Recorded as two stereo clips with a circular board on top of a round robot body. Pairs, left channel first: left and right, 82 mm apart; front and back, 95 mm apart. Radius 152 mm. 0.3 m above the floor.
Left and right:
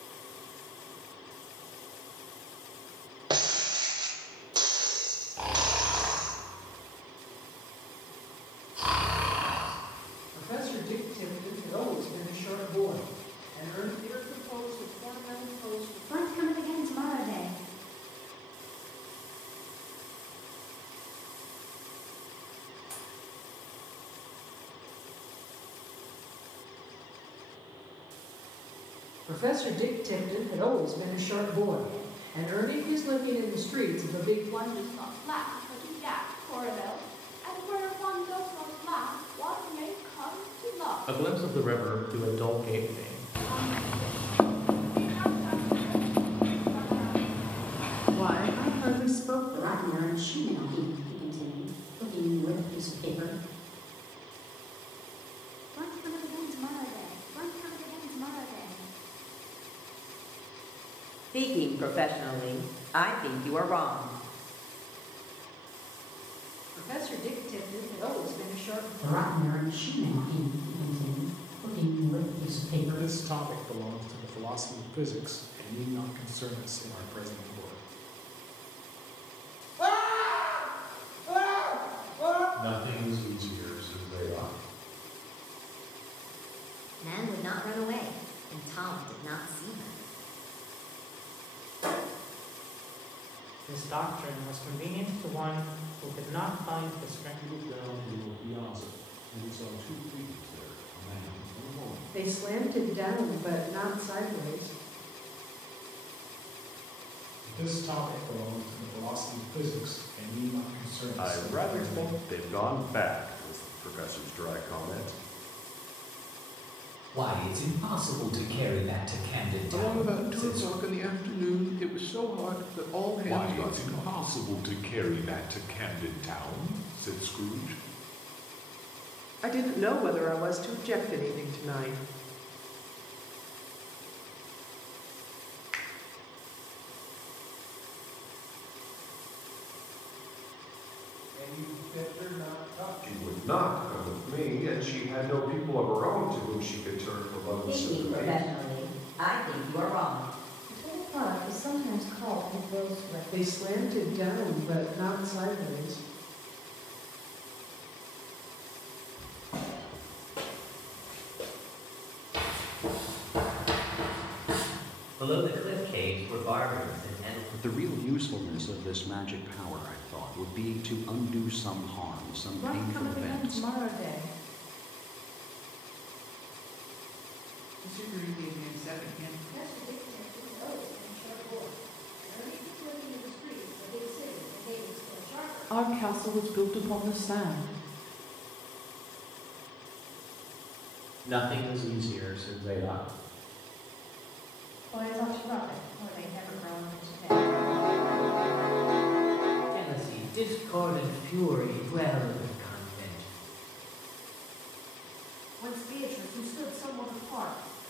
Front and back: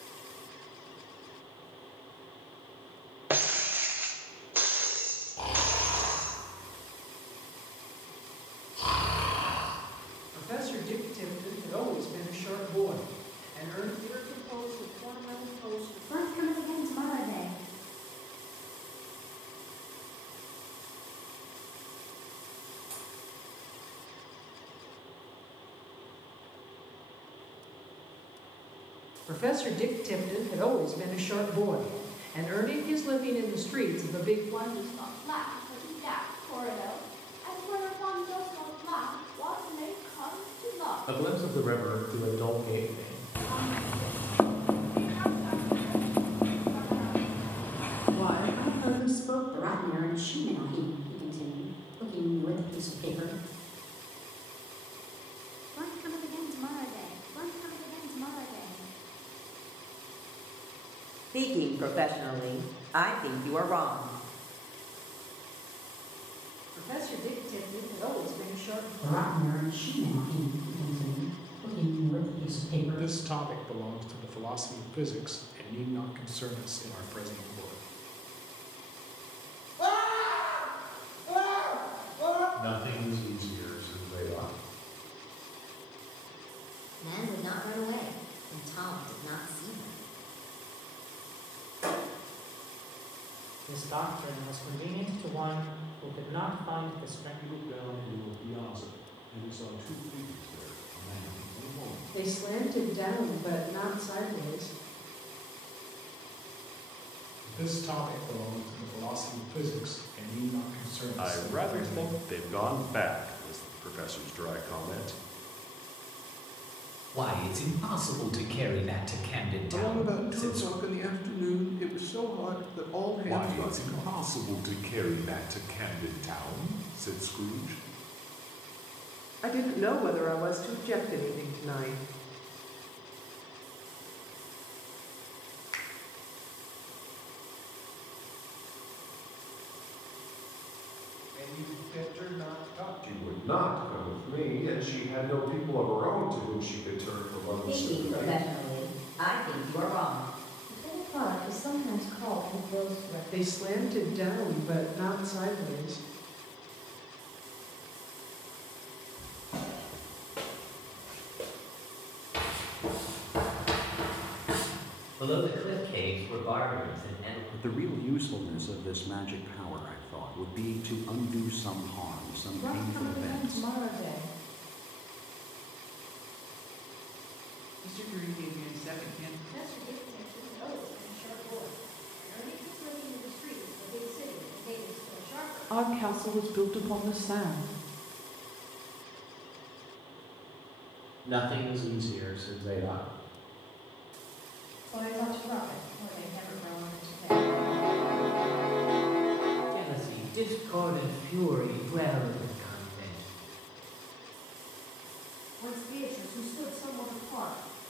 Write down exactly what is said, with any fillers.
Professor Dick Tipton had always been a sharp boy, and Ernest here proposed a fundamental post. Let's come up again tomorrow day. Professor Dick Tipton had always been a sharp boy, and earning his living in the streets of a big one was not flat, but he got corridor, and where one does not laugh, what may come to love. A glimpse of the river through a dull gate pane. Why, I hardly spoke the Ratner and Shemale, he, he continued, looking with a piece of paper. Won't come again tomorrow day. Won't come again tomorrow day. Speaking professionally, I think you are wrong. Professor Dick Tipton had always been a sharp boy. Ratner and Shemale, he continued, looking with a piece of paper. This topic belongs to the philosophy of physics and need not concern us in our present world. Nothing is easier to lay off. Man would not run away, and Tom did not see him. This doctrine was convenient to one who could not find his friend. He looked down into a piazza, and he saw two figures there, a man and a woman. They slanted down, but not sideways. This topic belongs to the philosophy of physics and need not concern us. I rather think they've gone back, was the professor's dry comment. Why, it's impossible to carry that to Camden Town. Around about two o'clock in the afternoon, it was so hot that all hands Why, got it's impossible to carry that to Camden Town, said Scrooge. I didn't know whether I was to object anything tonight. And you better not talk. She would not come with me, and she had no people of her own to whom she could turn for love and sympathy. Speaking professionally, I think you are wrong. The whole product is sometimes called a gross wreck. They slanted down, but not sideways. Below the cliff caves were barbers and edibles. The real usefulness of this magic power, I thought, would be to undo some harm, some What's painful events. Tomorrow day? Mister Green gave me a second hint. Professor Dick Tipton had always been a sharp boy. Early was living in the streets of a big city, and they were still sharper. Our castle was built upon the sand. Nothing is easier, said Zadok. Boys ought to rock it, or they never grow into head. Jealousy, discord, and fury dwell in the convent. Once Beatrice, who stood somewhat apart,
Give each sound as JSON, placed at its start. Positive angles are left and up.
{"t": 3.3, "sound": "breaking glass", "azimuth_deg": -110, "distance_m": 0.7}
{"t": 5.4, "sound": "snoring", "azimuth_deg": -15, "distance_m": 1.7}
{"t": 10.3, "sound": "a woman speaking", "azimuth_deg": 90, "distance_m": 1.9}
{"t": 14.0, "sound": "a woman speaking", "azimuth_deg": 155, "distance_m": 1.1}
{"t": 16.1, "sound": "a woman speaking", "azimuth_deg": 15, "distance_m": 1.6}
{"t": 22.9, "sound": "a pop", "azimuth_deg": -175, "distance_m": 1.4}
{"t": 29.3, "sound": "a woman speaking", "azimuth_deg": -100, "distance_m": 1.3}
{"t": 34.5, "sound": "a woman speaking", "azimuth_deg": 20, "distance_m": 1.7}
{"t": 41.1, "sound": "a man speaking", "azimuth_deg": 15, "distance_m": 1.3}
{"t": 43.4, "sound": "knocking", "azimuth_deg": 40, "distance_m": 0.5}
{"t": 48.1, "sound": "a woman speaking", "azimuth_deg": 10, "distance_m": 1.4}
{"t": 49.5, "sound": "a woman speaking", "azimuth_deg": -125, "distance_m": 1.9}
{"t": 55.8, "sound": "a woman speaking", "azimuth_deg": -95, "distance_m": 1.2}
{"t": 57.4, "sound": "a woman speaking", "azimuth_deg": -40, "distance_m": 1.3}
{"t": 61.3, "sound": "a woman speaking", "azimuth_deg": 140, "distance_m": 1.0}
{"t": 66.8, "sound": "a woman speaking", "azimuth_deg": 160, "distance_m": 1.7}
{"t": 69.0, "sound": "a woman speaking", "azimuth_deg": -55, "distance_m": 1.9}
{"t": 72.9, "sound": "a man speaking", "azimuth_deg": -100, "distance_m": 1.1}
{"t": 79.8, "sound": "a scream", "azimuth_deg": 20, "distance_m": 2.5}
{"t": 82.6, "sound": "a man speaking", "azimuth_deg": -60, "distance_m": 1.8}
{"t": 87.0, "sound": "a woman speaking", "azimuth_deg": 25, "distance_m": 1.3}
{"t": 91.8, "sound": "a thud", "azimuth_deg": -115, "distance_m": 2.5}
{"t": 93.7, "sound": "a man speaking", "azimuth_deg": -165, "distance_m": 1.4}
{"t": 97.4, "sound": "a man speaking", "azimuth_deg": -70, "distance_m": 1.3}
{"t": 102.1, "sound": "a woman speaking", "azimuth_deg": -30, "distance_m": 1.5}
{"t": 107.5, "sound": "a man speaking", "azimuth_deg": -95, "distance_m": 2.0}
{"t": 111.2, "sound": "a man speaking", "azimuth_deg": 90, "distance_m": 1.0}
{"t": 117.1, "sound": "a man speaking", "azimuth_deg": -85, "distance_m": 1.7}
{"t": 119.7, "sound": "a man speaking", "azimuth_deg": 30, "distance_m": 1.1}
{"t": 123.3, "sound": "a man speaking", "azimuth_deg": 145, "distance_m": 1.0}
{"t": 129.4, "sound": "a woman speaking", "azimuth_deg": -5, "distance_m": 1.2}
{"t": 135.7, "sound": "a finger snap", "azimuth_deg": -15, "distance_m": 1.1}
{"t": 141.3, "sound": "a man speaking", "azimuth_deg": -100, "distance_m": 2.0}
{"t": 143.0, "sound": "a man speaking", "azimuth_deg": 15, "distance_m": 2.5}
{"t": 147.7, "sound": "a woman speaking", "azimuth_deg": -50, "distance_m": 2.5}
{"t": 150.7, "sound": "a woman speaking", "azimuth_deg": -55, "distance_m": 2.0}
{"t": 153.3, "sound": "a woman speaking", "azimuth_deg": -95, "distance_m": 1.9}
{"t": 159.2, "sound": "footsteps", "azimuth_deg": 45, "distance_m": 2.5}
{"t": 162.3, "sound": "writing", "azimuth_deg": -70, "distance_m": 2.5}
{"t": 165.2, "sound": "a man speaking", "azimuth_deg": -45, "distance_m": 2.5}
{"t": 167.5, "sound": "a man speaking", "azimuth_deg": 25, "distance_m": 0.9}
{"t": 172.6, "sound": "a woman speaking", "azimuth_deg": 30, "distance_m": 1.4}
{"t": 177.8, "sound": "a woman speaking", "azimuth_deg": 110, "distance_m": 1.6}
{"t": 179.4, "sound": "a woman speaking", "azimuth_deg": -100, "distance_m": 2.5}
{"t": 185.7, "sound": "a woman speaking", "azimuth_deg": 125, "distance_m": 0.9}
{"t": 191.2, "sound": "a man speaking", "azimuth_deg": -160, "distance_m": 1.2}
{"t": 194.9, "sound": "a woman speaking", "azimuth_deg": 40, "distance_m": 3.0}
{"t": 197.3, "sound": "a piano", "azimuth_deg": -115, "distance_m": 2.0}
{"t": 199.7, "sound": "a man speaking", "azimuth_deg": 135, "distance_m": 1.6}
{"t": 205.6, "sound": "a woman speaking", "azimuth_deg": -25, "distance_m": 3.0}